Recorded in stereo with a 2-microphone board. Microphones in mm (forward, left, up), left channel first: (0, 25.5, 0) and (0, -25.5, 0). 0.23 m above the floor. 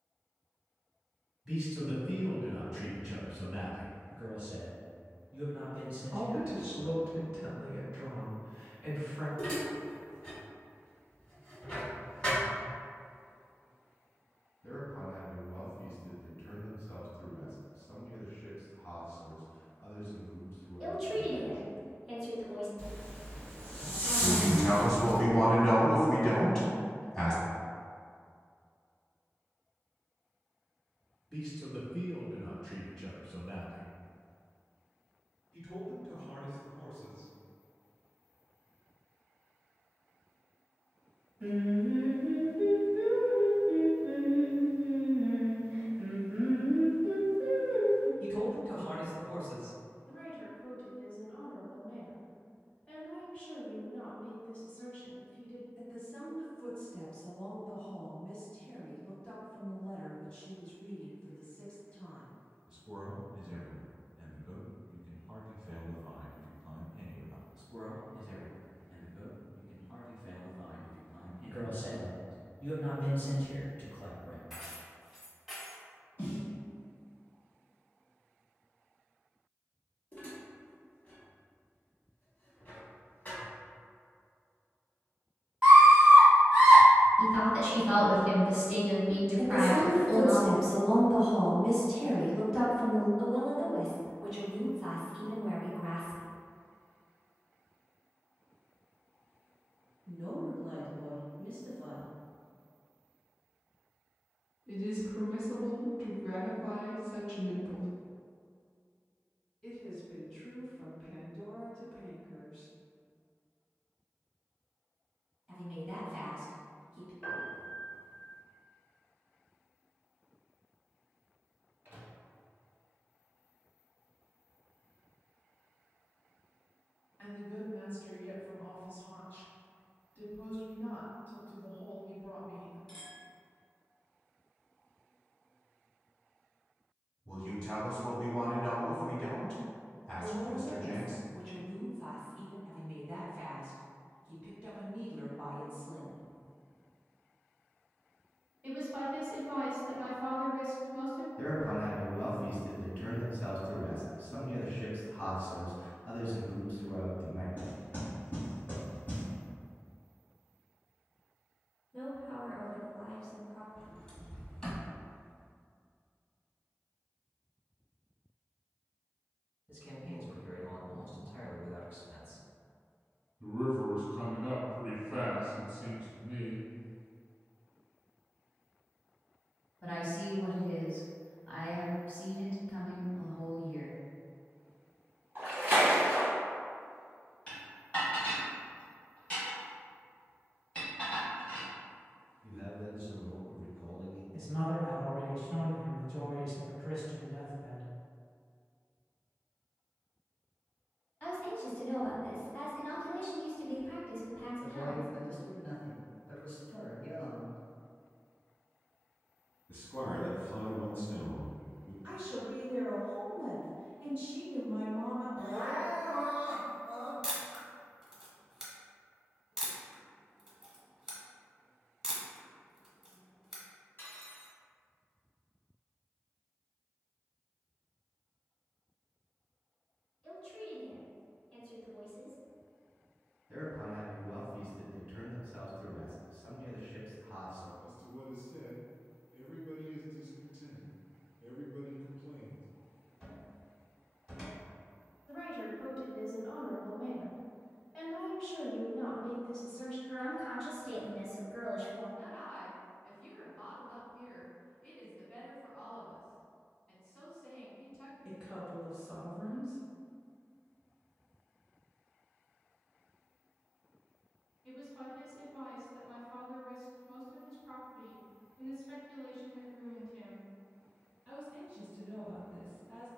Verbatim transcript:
Beasts of the field do not treat each other so badly, the girl said. You have not been sent. Albertus looked intently at Drum, and Frank. Thereupon, having well feasted, they turned themselves to rest, some near the ship's hawsers, others in groups who ill-treated him, answered the voice. Will you tell us what we want to know if we don't? Asked. Beasts of the field do not treat each other so badly. He told them to harness the horses. He told them to harness the horses. The writer quoted is an honorable man, and I am sure he would not make this assertion if he didn't. At the sound of footsteps along the hall, Miss Terry looked up from the letter which she was reading for the sixth time. The squirrel is everywhere, and the goat you can hardly fail to find if you climb any of them. The squirrel is everywhere, and the goat you can hardly fail to find if you climb any of them. The girl said, you have not been sent here to collect rent. He thought that she felt with him the sting of being deprived of full knowledge. Along the hall, Miss Terry looked up from the, the will-o'-the-wisp, which eludes us even where we grasp. No, replied the boy, mystified. It is permissible to gratify such an impulse. It has been true from Pandora to Pankhurst. Having made that fast, keep it. And the good master yet from off his haunch deposed me not till to the hole he brought me. Will you tell us what we want to know if we don't? Asked Mister Jenks. Which eludes us even having made that fast. He picked up a needler by its sling. It was by this advice that my father risked most of. Thereupon, having well feasted, they turned themselves to rest, some near the ship's hawsers, others in groups throughout the night. No power over the lives and property. His campaigns were carried on almost entirely without expense. The river was coming up pretty fast, it seems to me. But I see what it is. I have seen it coming a whole year. You have then some hope of recalling him? His mother had already shown him the joys of a Christian deathbed. I was anxious to know about this, as inoculation used to be the practice with packs of hounds. The wife understood nothing, but was thoroughly alarmed. The squire let fly one stone. I shall be there a whole month, and she knew my mama. Ill-treated him, answered the voices. Thereupon, having well feasted, they turned themselves to rest, some near the ship's hawser. As to what is said, everybody is discontent. Everybody complains. The writer quoted is an honorable man, and I am sure he would not make this assertion. Her unconscious stateliness and girlish form. Not I. A few are bottled up here. It is the better for all of us. And so saying, he tucked a couple of sovereigns. It was by this advice that my father risked most of his property in a speculation that ruined him. I was anxious to know about this, as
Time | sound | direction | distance
1.4 | a man speaking | 15° right (ahead or behind) | 1.8 m
4.1 | a man speaking | 30° right (ahead or behind) | 1.2 m
6.1 | a woman speaking | 20° right (ahead or behind) | 1.6 m
9.4 | dishes clattering | 15° left (ahead or behind) | 1.2 m
14.6 | a man speaking | 45° left (ahead or behind) | 1.4 m
20.8 | a woman speaking | centre (ahead or behind) | 1.0 m
22.8 | a zipper | 20° left (ahead or behind) | 0.9 m
24.2 | a man speaking | 10° left (ahead or behind) | 1.3 m
31.3 | a man speaking | 10° left (ahead or behind) | 1.1 m
35.5 | a man speaking | 10° left (ahead or behind) | 1.9 m
41.4 | singing | 30° right (ahead or behind) | 1.0 m
48.2 | a man speaking | 30° left (ahead or behind) | 1.7 m
50.1 | a woman speaking | 25° left (ahead or behind) | 1.3 m
55.8 | a woman speaking | 20° left (ahead or behind) | 1.1 m
62.7 | a man speaking | 5° right (ahead or behind) | 1.1 m
67.5 | a man speaking | 10° right (ahead or behind) | 0.9 m
71.5 | a man speaking | 35° left (ahead or behind) | 1.1 m
74.5 | keys jangling | 5° right (ahead or behind) | 0.9 m
76.2 | a snare drum | 40° left (ahead or behind) | 1.7 m
80.1 | dishes clattering | 30° left (ahead or behind) | 0.9 m
85.6 | a scream | 10° right (ahead or behind) | 1.4 m
87.2 | a woman speaking | 10° right (ahead or behind) | 1.5 m
89.4 | a woman speaking | centre (ahead or behind) | 1.2 m
93.2 | a woman speaking | 5° right (ahead or behind) | 1.3 m
100.1 | a woman speaking | 30° right (ahead or behind) | 1.8 m
104.7 | a woman speaking | 10° right (ahead or behind) | 1.7 m
109.6 | a woman speaking | 10° left (ahead or behind) | 1.3 m
115.5 | a woman speaking | 25° right (ahead or behind) | 1.3 m
117.2 | a piano | 30° left (ahead or behind) | 0.8 m
121.8 | a microwave | 45° right (ahead or behind) | 1.0 m
127.2 | a woman speaking | 40° left (ahead or behind) | 1.3 m
132.9 | a clink | 10° left (ahead or behind) | 1.5 m
137.2 | a man speaking | 15° left (ahead or behind) | 1.8 m
140.2 | a woman speaking | centre (ahead or behind) | 1.4 m
142.7 | a woman speaking | 20° right (ahead or behind) | 1.3 m
148.6 | a woman speaking | 20° right (ahead or behind) | 1.0 m
151.4 | a man speaking | 30° left (ahead or behind) | 1.1 m
157.6 | knocking | 30° left (ahead or behind) | 1.5 m
161.9 | a woman speaking | 5° left (ahead or behind) | 1.2 m
163.8 | a sliding door | 10° left (ahead or behind) | 1.4 m
169.7 | a man speaking | 30° right (ahead or behind) | 1.8 m
173.4 | a man speaking | 20° right (ahead or behind) | 1.3 m
179.8 | a woman speaking | 25° left (ahead or behind) | 1.0 m
185.3 | a splash | 35° right (ahead or behind) | 1.2 m
187.5 | dishes clattering | 25° left (ahead or behind) | 1.0 m
192.4 | a man speaking | 35° right (ahead or behind) | 1.5 m
194.3 | a man speaking | 5° left (ahead or behind) | 1.2 m
201.2 | a woman speaking | 30° left (ahead or behind) | 1.5 m
204.6 | a man speaking | 25° left (ahead or behind) | 1.1 m
209.7 | a man speaking | 40° left (ahead or behind) | 1.7 m
212.0 | a woman speaking | 20° right (ahead or behind) | 1.5 m
215.4 | crying | 25° right (ahead or behind) | 1.1 m
217.2 | a camera shutter | 10° right (ahead or behind) | 1.0 m
224.0 | cutlery clinking | 45° left (ahead or behind) | 0.8 m
230.2 | a woman speaking | 15° left (ahead or behind) | 2.0 m
233.5 | a man speaking | 35° right (ahead or behind) | 1.3 m
237.8 | a man speaking | 30° right (ahead or behind) | 1.0 m
243.2 | a cupboard door | 5° right (ahead or behind) | 1.7 m
245.3 | a woman speaking | 15° left (ahead or behind) | 1.1 m
250.1 | a woman speaking | 5° left (ahead or behind) | 1.5 m
252.2 | a woman speaking | 15° left (ahead or behind) | 1.8 m
258.2 | a woman speaking | centre (ahead or behind) | 1.5 m
264.6 | a woman speaking | 5° left (ahead or behind) | 1.8 m
271.2 | a woman speaking | 35° right (ahead or behind) | 1.9 m